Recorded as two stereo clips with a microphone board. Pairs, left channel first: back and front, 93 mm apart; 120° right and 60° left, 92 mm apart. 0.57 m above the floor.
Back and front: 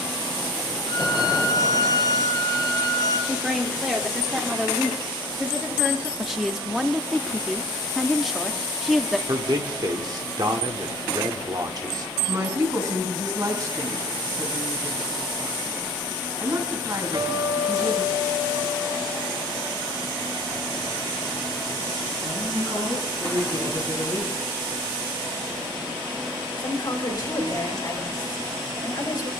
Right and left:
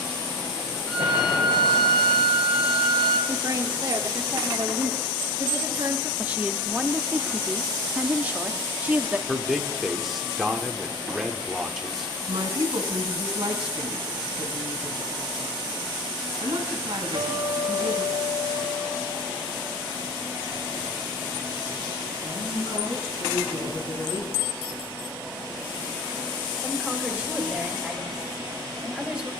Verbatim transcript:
Brain Claire, but this got another week. Visited her in but she is wonderfully pretty, and in short, she is the... Her big face, dotted with red blotches. My people seem to dislike strangers, said the new. I'm not surprised at him, because he is a... I don't know, but he's a little bit of age. Some conquered two of their antagonists, and others were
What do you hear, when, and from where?
0.9 s a violin: 140° right, 8.5 m
3.3 s a woman speaking: 85° left, 1.8 m
6.2 s a woman speaking: 85° left, 0.9 m
9.3 s a man speaking: 25° right, 1.6 m
12.3 s a woman speaking: 45° left, 4.5 m
17.1 s a guitar: 35° left, 6 m
22.2 s a woman speaking: 120° right, 6.5 m
26.6 s a woman speaking: 140° left, 3 m